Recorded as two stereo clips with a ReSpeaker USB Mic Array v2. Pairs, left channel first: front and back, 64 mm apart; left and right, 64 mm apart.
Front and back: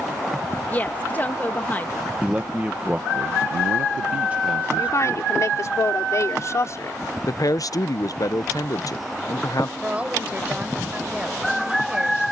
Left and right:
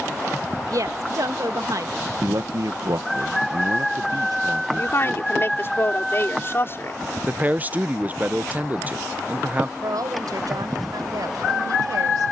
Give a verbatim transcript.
Yes, don't go behind them. He left me abruptly and went up the beach walking. You find you can make this boat obey your sorcery. The Paris duty was better attended to, and perhaps... For all things are done, find out.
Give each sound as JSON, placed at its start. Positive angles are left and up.
{"t": 0.7, "sound": "a woman speaking", "azimuth_deg": -60}
{"t": 2.2, "sound": "a man speaking", "azimuth_deg": -110}
{"t": 4.7, "sound": "a woman speaking", "azimuth_deg": 40}
{"t": 7.3, "sound": "a man speaking", "azimuth_deg": -25}
{"t": 9.8, "sound": "a woman speaking", "azimuth_deg": -110}